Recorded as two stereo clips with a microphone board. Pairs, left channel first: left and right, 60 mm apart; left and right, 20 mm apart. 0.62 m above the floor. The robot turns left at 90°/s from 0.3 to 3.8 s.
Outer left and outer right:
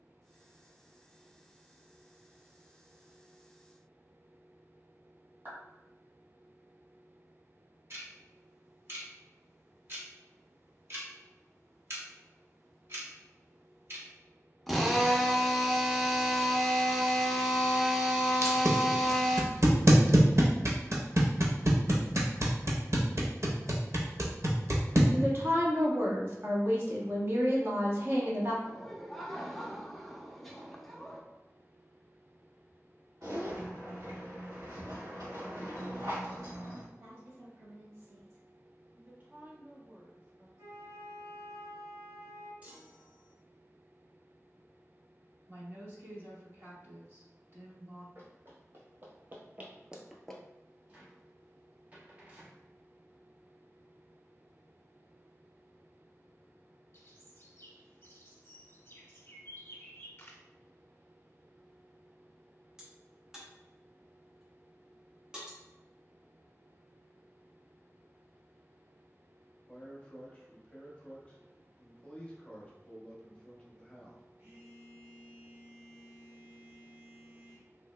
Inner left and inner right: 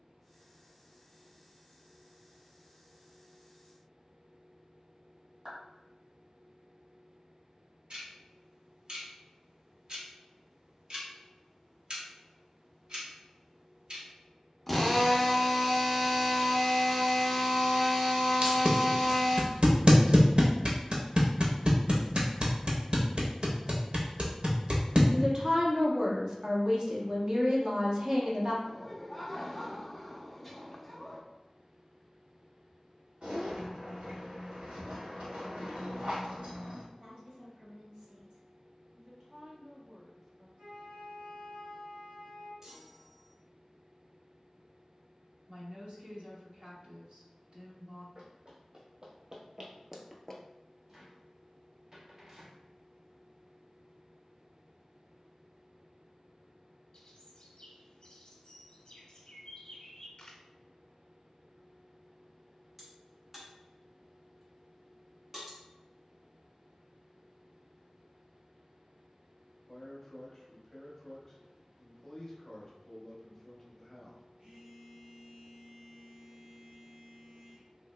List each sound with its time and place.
5.5 s a clap: 40° right (ahead or behind), 1.3 m
7.9 s ticking: 45° right (ahead or behind), 0.9 m
14.7 s a drill: centre (ahead or behind), 0.5 m
18.4 s tape being pulled: 60° right (ahead or behind), 0.6 m
25.1 s a woman speaking: 40° right (ahead or behind), 0.8 m
28.6 s laughter: 5° left (ahead or behind), 0.6 m
33.2 s a zipper: 80° right, 1.5 m
36.9 s a woman speaking: 60° right (ahead or behind), 1.2 m
38.9 s a woman speaking: 30° right (ahead or behind), 0.8 m
40.6 s a flute: 70° right (ahead or behind), 2.0 m
42.6 s a chime: 30° right (ahead or behind), 0.6 m
45.5 s a woman speaking: 55° right (ahead or behind), 1.4 m
48.1 s running footsteps: 45° right (ahead or behind), 1.4 m; by 50.4 s 10° left (ahead or behind), 0.6 m
50.9 s a cupboard door: 30° right (ahead or behind), 1.3 m
56.9 s a bird: 45° left (ahead or behind), 0.6 m
60.2 s a camera shutter: 45° left (ahead or behind), 0.7 m
62.8 s a crack: 10° right (ahead or behind), 0.8 m
69.7 s a man speaking: 20° left (ahead or behind), 0.8 m
74.4 s a phone buzzing: 40° right (ahead or behind), 0.9 m